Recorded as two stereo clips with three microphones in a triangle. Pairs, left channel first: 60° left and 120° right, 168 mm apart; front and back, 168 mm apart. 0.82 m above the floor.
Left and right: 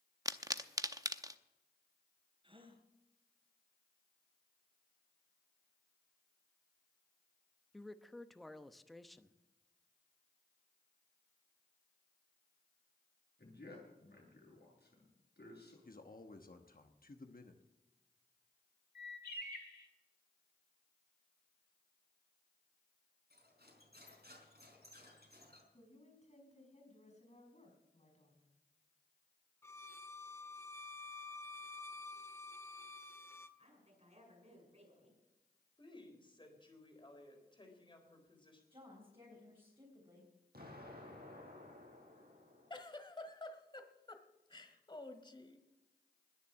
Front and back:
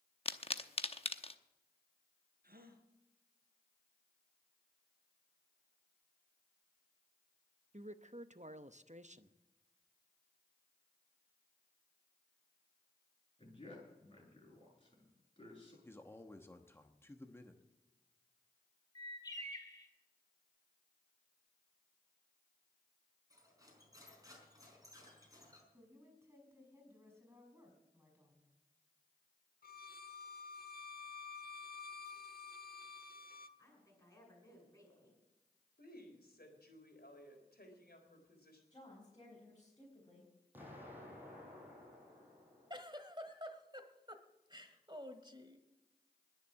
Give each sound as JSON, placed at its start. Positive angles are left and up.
{"t": 0.2, "sound": "a pop", "azimuth_deg": -50, "distance_m": 0.8}
{"t": 2.4, "sound": "a gasp", "azimuth_deg": -175, "distance_m": 2.0}
{"t": 7.7, "sound": "a man speaking", "azimuth_deg": 150, "distance_m": 0.7}
{"t": 13.4, "sound": "a man speaking", "azimuth_deg": 55, "distance_m": 9.0}
{"t": 15.8, "sound": "a man speaking", "azimuth_deg": 75, "distance_m": 1.0}
{"t": 18.9, "sound": "a bird", "azimuth_deg": 65, "distance_m": 2.5}
{"t": 23.3, "sound": "cutlery clinking", "azimuth_deg": -110, "distance_m": 4.5}
{"t": 25.7, "sound": "a woman speaking", "azimuth_deg": 105, "distance_m": 6.0}
{"t": 29.6, "sound": "a violin", "azimuth_deg": -15, "distance_m": 1.0}
{"t": 33.6, "sound": "a woman speaking", "azimuth_deg": -70, "distance_m": 7.0}
{"t": 35.8, "sound": "a woman speaking", "azimuth_deg": 0, "distance_m": 4.0}
{"t": 38.7, "sound": "a woman speaking", "azimuth_deg": -65, "distance_m": 4.5}
{"t": 40.5, "sound": "an explosion", "azimuth_deg": -105, "distance_m": 5.0}
{"t": 42.7, "sound": "a giggle", "azimuth_deg": 120, "distance_m": 1.3}